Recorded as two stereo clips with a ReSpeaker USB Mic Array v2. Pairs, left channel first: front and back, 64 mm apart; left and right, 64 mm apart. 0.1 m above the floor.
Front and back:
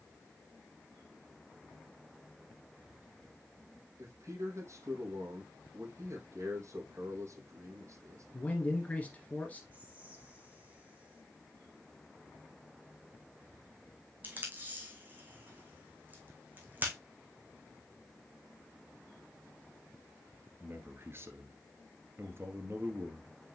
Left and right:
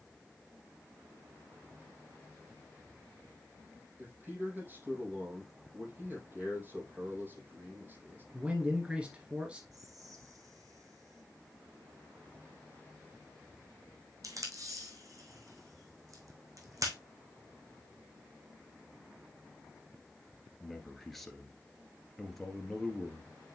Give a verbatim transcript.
If Peter had stood alone, would he have dared so perilous a dream as this? Wind increased force. Never, he said, and without another word,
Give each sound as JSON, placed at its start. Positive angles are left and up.
{"t": 4.0, "sound": "a man speaking", "azimuth_deg": -145, "distance_m": 4.0}
{"t": 8.3, "sound": "a man speaking", "azimuth_deg": -35, "distance_m": 1.9}
{"t": 9.7, "sound": "whispering", "azimuth_deg": -115, "distance_m": 5.0}
{"t": 14.2, "sound": "tape being pulled", "azimuth_deg": -120, "distance_m": 2.5}
{"t": 20.6, "sound": "a man speaking", "azimuth_deg": 175, "distance_m": 1.7}